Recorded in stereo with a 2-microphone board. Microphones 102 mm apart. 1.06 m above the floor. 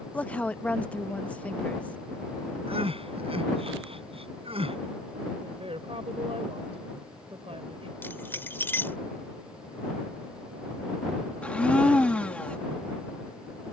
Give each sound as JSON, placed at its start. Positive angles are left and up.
{"t": 0.1, "sound": "a woman speaking", "side_deg": 15}
{"t": 2.7, "sound": "crying", "side_deg": -70}
{"t": 5.4, "sound": "a woman speaking", "side_deg": -75}
{"t": 8.0, "sound": "keys jangling", "side_deg": 20}
{"t": 11.4, "sound": "a blender", "side_deg": 10}